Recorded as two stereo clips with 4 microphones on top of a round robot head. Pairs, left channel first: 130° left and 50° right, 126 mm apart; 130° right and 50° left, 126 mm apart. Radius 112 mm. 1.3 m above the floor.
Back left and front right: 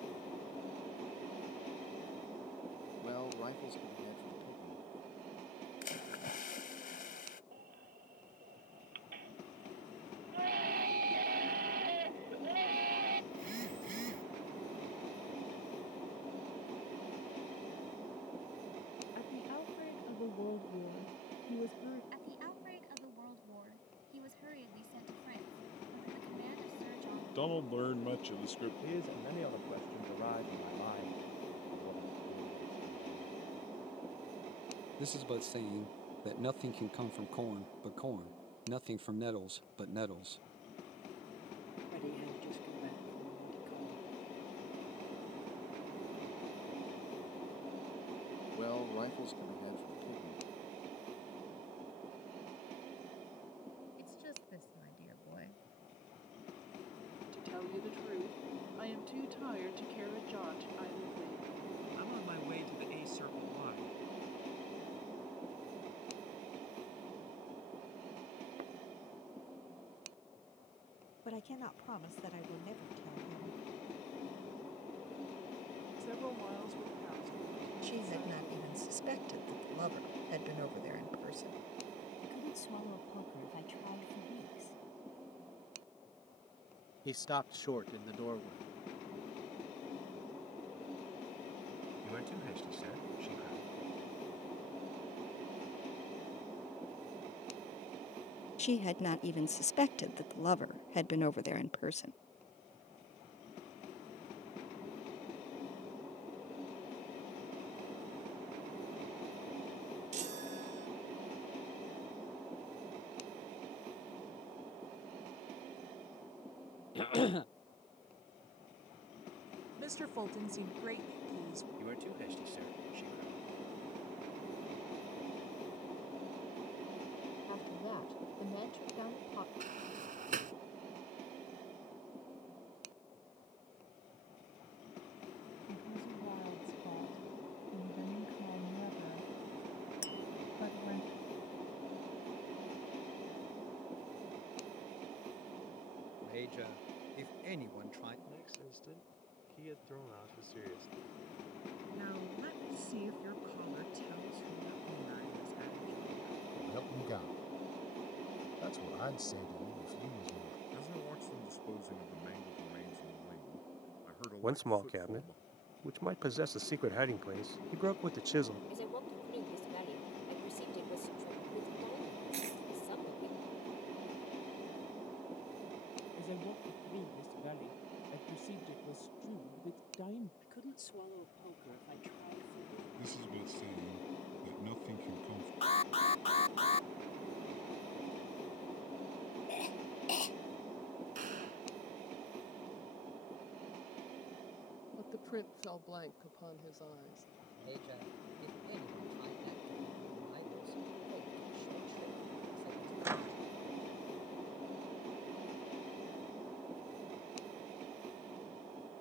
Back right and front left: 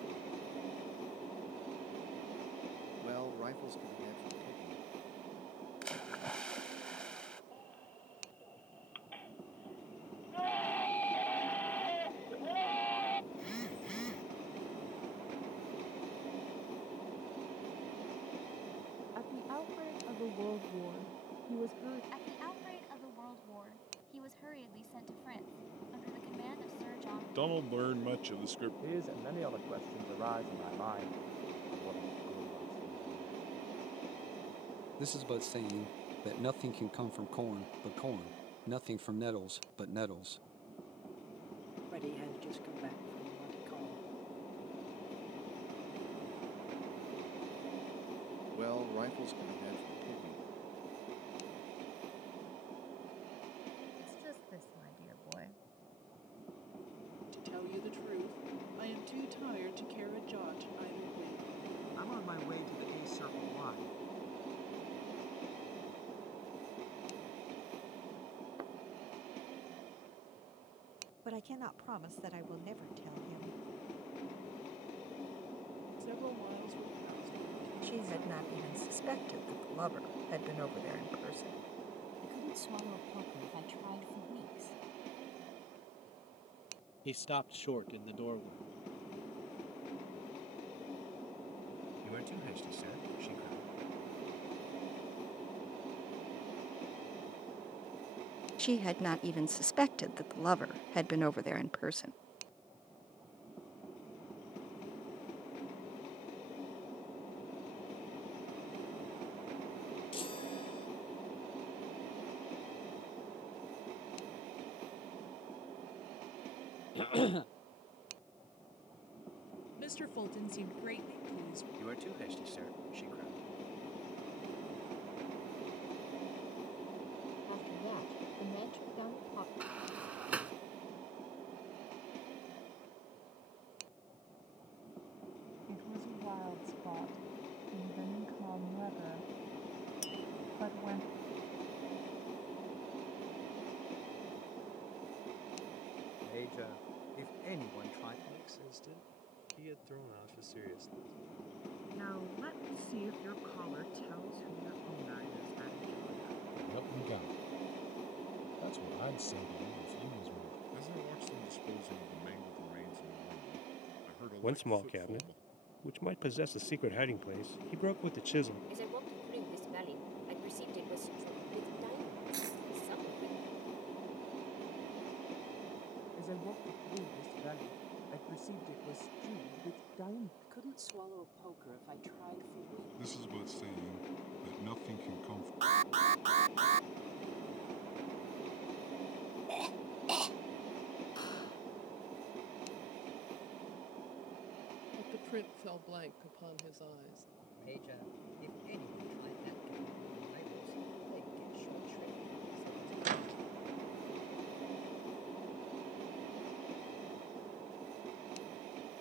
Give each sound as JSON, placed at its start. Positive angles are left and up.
{"t": 3.0, "sound": "a man speaking", "azimuth_deg": 80}
{"t": 5.8, "sound": "a splash", "azimuth_deg": 150}
{"t": 7.5, "sound": "a baby crying", "azimuth_deg": -50}
{"t": 13.3, "sound": "a phone buzzing", "azimuth_deg": -45}
{"t": 19.1, "sound": "a woman speaking", "azimuth_deg": 120}
{"t": 22.1, "sound": "a woman speaking", "azimuth_deg": -45}
{"t": 27.4, "sound": "a man speaking", "azimuth_deg": 85}
{"t": 28.8, "sound": "a man speaking", "azimuth_deg": 120}
{"t": 35.0, "sound": "a man speaking", "azimuth_deg": 0}
{"t": 41.9, "sound": "a man speaking", "azimuth_deg": 140}
{"t": 48.5, "sound": "a man speaking", "azimuth_deg": 85}
{"t": 54.0, "sound": "a woman speaking", "azimuth_deg": 125}
{"t": 57.3, "sound": "a woman speaking", "azimuth_deg": 30}
{"t": 62.0, "sound": "a man speaking", "azimuth_deg": -65}
{"t": 68.6, "sound": "a thud", "azimuth_deg": -10}
{"t": 71.2, "sound": "a woman speaking", "azimuth_deg": 90}
{"t": 76.0, "sound": "a woman speaking", "azimuth_deg": 35}
{"t": 77.8, "sound": "a woman speaking", "azimuth_deg": -25}
{"t": 82.2, "sound": "a woman speaking", "azimuth_deg": 95}
{"t": 87.0, "sound": "a man speaking", "azimuth_deg": -170}
{"t": 92.0, "sound": "a man speaking", "azimuth_deg": 30}
{"t": 98.6, "sound": "a woman speaking", "azimuth_deg": 150}
{"t": 110.1, "sound": "a chime", "azimuth_deg": -80}
{"t": 117.0, "sound": "a cough", "azimuth_deg": 180}
{"t": 119.8, "sound": "a woman speaking", "azimuth_deg": -120}
{"t": 121.8, "sound": "a man speaking", "azimuth_deg": -40}
{"t": 127.5, "sound": "a woman speaking", "azimuth_deg": 180}
{"t": 129.6, "sound": "a sliding door", "azimuth_deg": -30}
{"t": 135.7, "sound": "a woman speaking", "azimuth_deg": 115}
{"t": 140.0, "sound": "tapping", "azimuth_deg": -160}
{"t": 146.2, "sound": "a man speaking", "azimuth_deg": -55}
{"t": 148.3, "sound": "a man speaking", "azimuth_deg": 50}
{"t": 151.9, "sound": "a woman speaking", "azimuth_deg": -50}
{"t": 156.6, "sound": "a man speaking", "azimuth_deg": -170}
{"t": 160.7, "sound": "a man speaking", "azimuth_deg": 60}
{"t": 164.4, "sound": "a man speaking", "azimuth_deg": -110}
{"t": 168.7, "sound": "a woman speaking", "azimuth_deg": 80}
{"t": 172.3, "sound": "a dropped coin", "azimuth_deg": -10}
{"t": 176.2, "sound": "a woman speaking", "azimuth_deg": 165}
{"t": 180.4, "sound": "a woman speaking", "azimuth_deg": 115}
{"t": 183.0, "sound": "a man speaking", "azimuth_deg": -40}
{"t": 185.6, "sound": "an alarm", "azimuth_deg": 85}
{"t": 189.5, "sound": "a cough", "azimuth_deg": 135}
{"t": 191.2, "sound": "a gunshot", "azimuth_deg": -70}
{"t": 195.0, "sound": "a woman speaking", "azimuth_deg": 65}
{"t": 197.6, "sound": "a man speaking", "azimuth_deg": -105}
{"t": 203.0, "sound": "a microwave", "azimuth_deg": 20}